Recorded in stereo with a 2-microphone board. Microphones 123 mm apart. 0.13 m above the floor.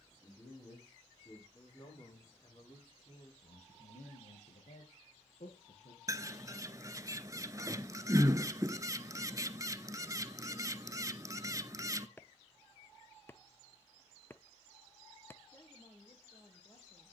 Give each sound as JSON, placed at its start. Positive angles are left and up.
{"t": 0.2, "sound": "a man speaking", "side_deg": 30, "distance_m": 7.0}
{"t": 1.5, "sound": "a man speaking", "side_deg": 40, "distance_m": 8.0}
{"t": 3.4, "sound": "a man speaking", "side_deg": 70, "distance_m": 4.0}
{"t": 6.1, "sound": "a bird", "side_deg": -25, "distance_m": 0.8}
{"t": 12.2, "sound": "chopping", "side_deg": 20, "distance_m": 0.5}
{"t": 15.5, "sound": "a woman speaking", "side_deg": 25, "distance_m": 3.0}